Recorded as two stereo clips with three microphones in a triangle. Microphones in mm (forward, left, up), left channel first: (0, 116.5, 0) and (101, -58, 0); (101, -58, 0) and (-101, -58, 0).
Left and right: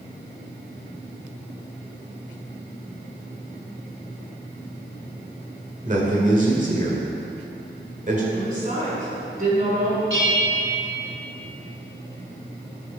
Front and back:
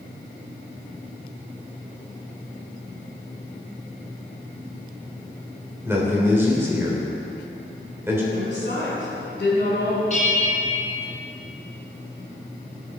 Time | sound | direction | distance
5.8 | a man speaking | 100° right | 1.6 m
8.3 | a woman speaking | 15° right | 2.5 m
10.1 | a bell | 55° right | 2 m